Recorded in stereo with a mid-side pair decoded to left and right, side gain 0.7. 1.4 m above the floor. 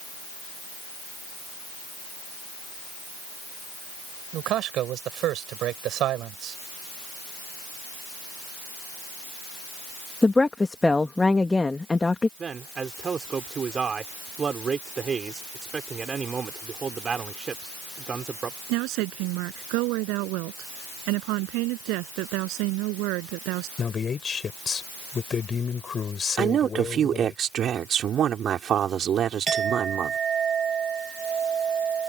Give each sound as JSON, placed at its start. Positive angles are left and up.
{"t": 4.3, "sound": "a man speaking", "azimuth_deg": -55}
{"t": 10.2, "sound": "a woman speaking", "azimuth_deg": 10}
{"t": 12.4, "sound": "a man speaking", "azimuth_deg": -30}
{"t": 18.7, "sound": "a woman speaking", "azimuth_deg": -65}
{"t": 23.8, "sound": "a man speaking", "azimuth_deg": 30}
{"t": 26.4, "sound": "a woman speaking", "azimuth_deg": -40}
{"t": 29.5, "sound": "a clink", "azimuth_deg": -35}